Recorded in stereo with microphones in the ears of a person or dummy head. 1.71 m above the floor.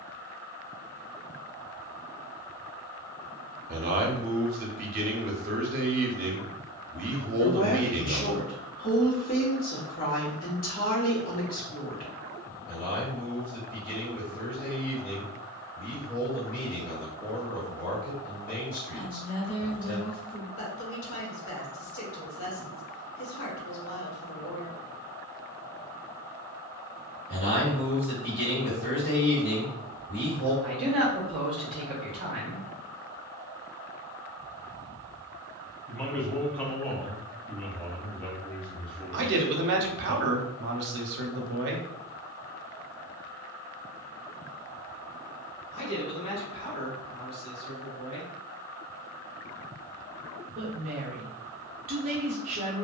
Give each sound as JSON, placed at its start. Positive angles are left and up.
{"t": 3.7, "sound": "a man speaking", "side_deg": -50, "distance_m": 0.7}
{"t": 7.4, "sound": "a woman speaking", "side_deg": 40, "distance_m": 1.2}
{"t": 12.7, "sound": "a man speaking", "side_deg": 20, "distance_m": 1.2}
{"t": 18.9, "sound": "a woman speaking", "side_deg": 50, "distance_m": 1.3}
{"t": 20.6, "sound": "a woman speaking", "side_deg": 70, "distance_m": 1.3}
{"t": 27.3, "sound": "a man speaking", "side_deg": 25, "distance_m": 1.7}
{"t": 30.6, "sound": "a man speaking", "side_deg": -30, "distance_m": 0.7}
{"t": 35.9, "sound": "a man speaking", "side_deg": 5, "distance_m": 0.8}
{"t": 39.1, "sound": "a man speaking", "side_deg": -65, "distance_m": 0.6}
{"t": 45.7, "sound": "a man speaking", "side_deg": 45, "distance_m": 1.0}
{"t": 50.5, "sound": "a woman speaking", "side_deg": -45, "distance_m": 0.6}